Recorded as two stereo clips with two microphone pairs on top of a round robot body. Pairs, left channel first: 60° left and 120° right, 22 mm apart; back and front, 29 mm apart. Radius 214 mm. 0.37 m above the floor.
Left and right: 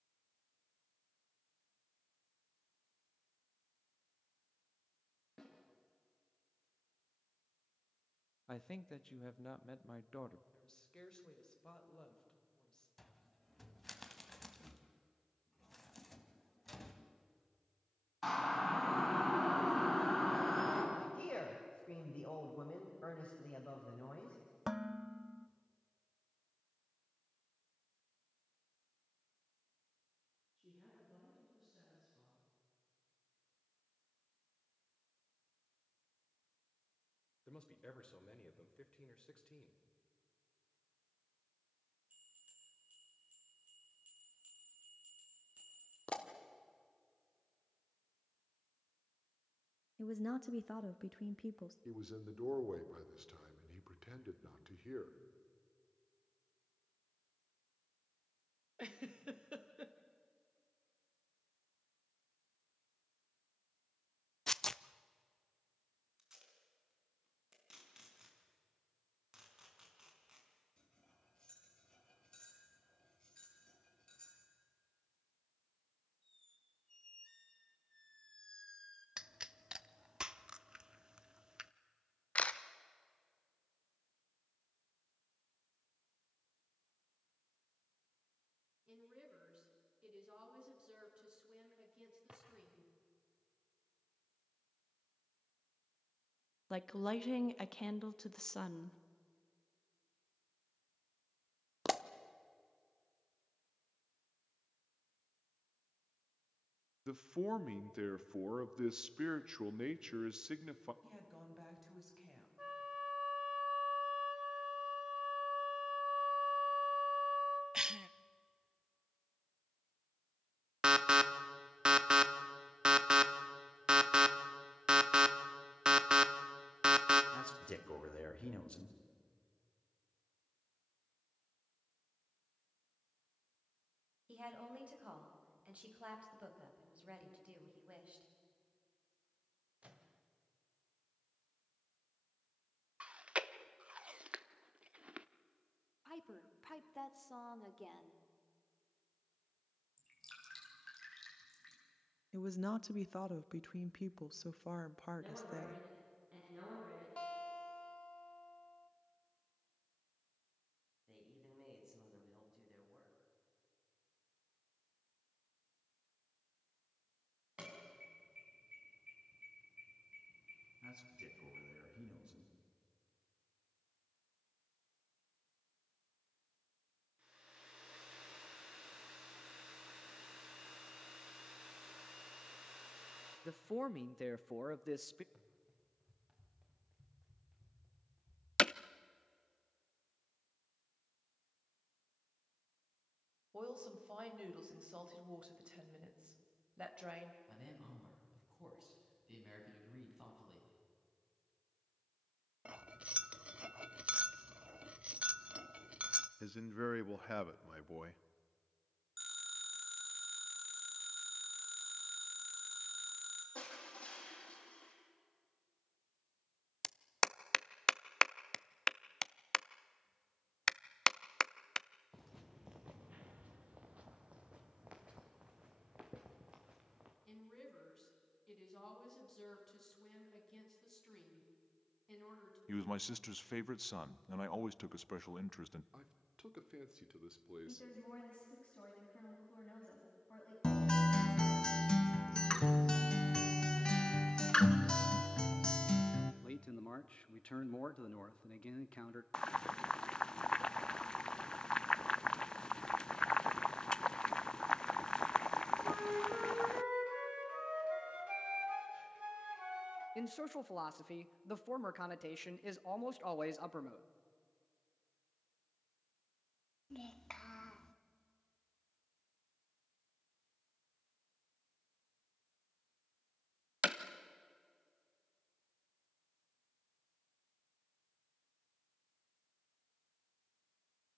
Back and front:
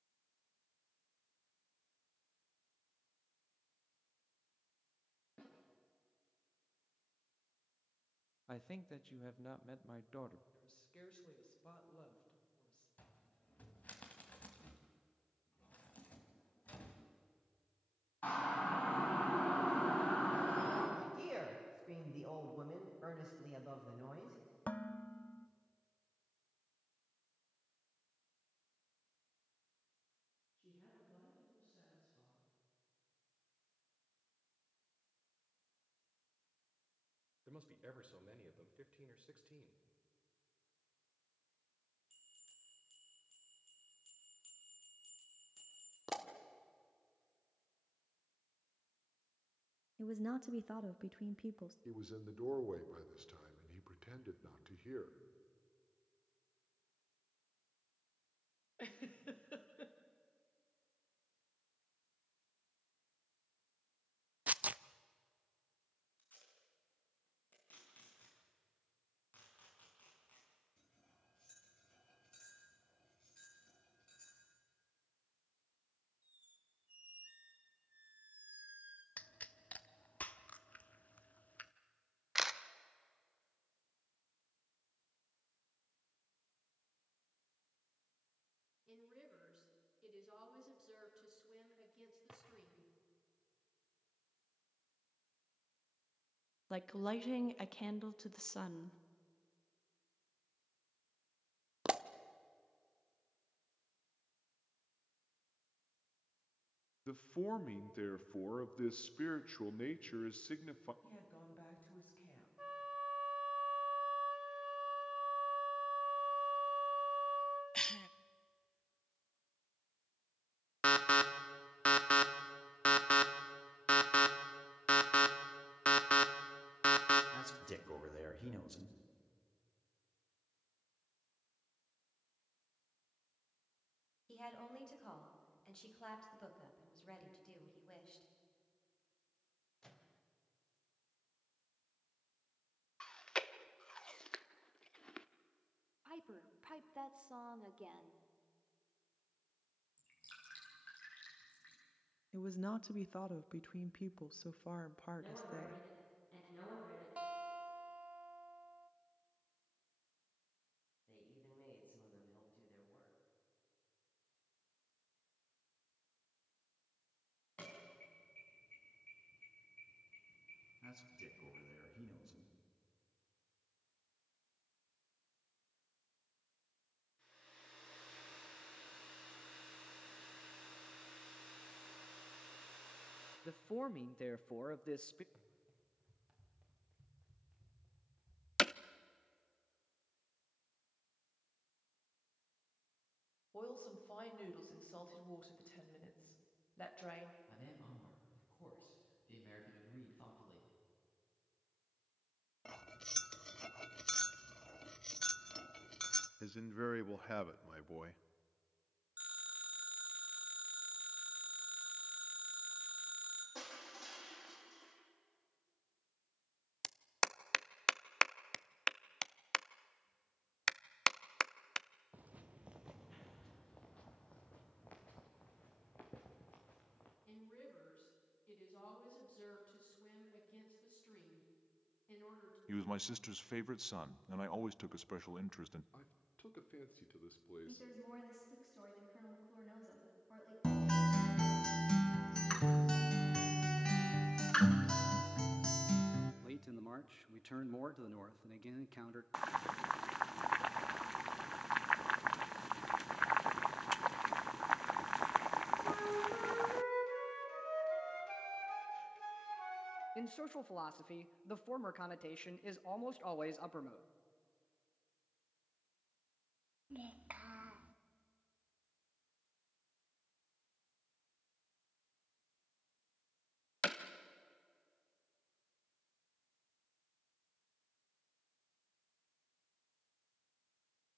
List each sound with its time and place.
5.4 s a snare drum: 140° left, 6.5 m
8.5 s a man speaking: 90° left, 1.1 m
10.5 s a woman speaking: 120° left, 3.5 m
13.0 s a cupboard door: 145° left, 1.9 m
18.2 s a siren: 155° left, 5 m; by 20.8 s 150° left, 7 m
20.9 s a man speaking: 85° left, 3.5 m
24.7 s dishes clattering: 175° right, 0.8 m
30.6 s a woman speaking: 170° left, 8.5 m
37.5 s a man speaking: 25° left, 2 m
42.1 s a bell: 95° right, 6 m
46.1 s a pop: 70° left, 2.5 m
50.0 s a woman speaking: 20° right, 1.0 m
51.9 s a man speaking: 50° right, 2 m
58.8 s a giggle: 145° right, 1.5 m
64.5 s tearing paper: 5° right, 0.6 m
66.2 s tape being pulled: straight behind, 5 m
70.8 s cutlery clinking: 120° left, 6.5 m
76.2 s a squeak: 5° left, 1.4 m
79.2 s a pop: 160° right, 0.9 m
82.3 s a camera shutter: 70° left, 0.8 m
88.9 s a woman speaking: 75° right, 6.5 m
92.3 s a drawer: 80° right, 5.5 m
96.7 s a woman speaking: 100° left, 1.2 m
101.8 s a pop: 35° right, 1.1 m
107.1 s a man speaking: 145° right, 1.1 m
111.0 s a woman speaking: 165° left, 4.5 m
112.6 s a flute: 65° right, 3 m
117.7 s a cough: 115° right, 0.9 m
120.8 s an alarm: 145° right, 1.7 m
127.3 s a man speaking: 95° left, 3 m
134.3 s a woman speaking: 120° right, 4.5 m
139.8 s a microwave: 110° right, 2 m
143.0 s chewing: 115° right, 0.9 m
146.1 s a woman speaking: 25° right, 2 m
150.0 s dripping: 140° left, 5.5 m
152.3 s a woman speaking: 140° left, 0.9 m
155.2 s a woman speaking: 140° right, 7.5 m
157.2 s a guitar: 35° left, 0.8 m
161.1 s a man speaking: straight behind, 6 m
167.6 s an alarm: 150° right, 7 m
170.8 s a man speaking: 75° right, 5.5 m
177.2 s a hair dryer: 125° right, 8 m
183.4 s a man speaking: 160° left, 0.8 m
185.3 s running footsteps: 70° right, 4.5 m
188.6 s hammering: 105° left, 0.5 m
193.5 s a woman speaking: 145° right, 3 m
197.5 s a man speaking: 175° left, 5.5 m
202.7 s cutlery clinking: 105° right, 0.7 m
206.4 s a man speaking: 40° right, 0.8 m
209.2 s a phone ringing: 40° right, 4 m
213.6 s crushing: 85° left, 5.5 m
216.8 s a clap: 105° left, 0.7 m
222.1 s footsteps: 25° right, 0.7 m; by 227.2 s 160° right, 3 m
227.2 s a woman speaking: 140° left, 5.5 m
232.7 s a man speaking: 20° right, 0.9 m
235.9 s a man speaking: 160° right, 1.9 m
237.7 s a woman speaking: 85° left, 5.5 m
240.6 s a guitar: 120° left, 0.6 m
246.4 s a man speaking: 65° left, 1.0 m
249.3 s boiling: 40° left, 0.6 m
255.8 s a flute: 115° right, 4.5 m
260.1 s a man speaking: 150° left, 1.2 m
266.9 s a child speaking: straight ahead, 1.2 m
273.8 s hammering: 135° right, 1.1 m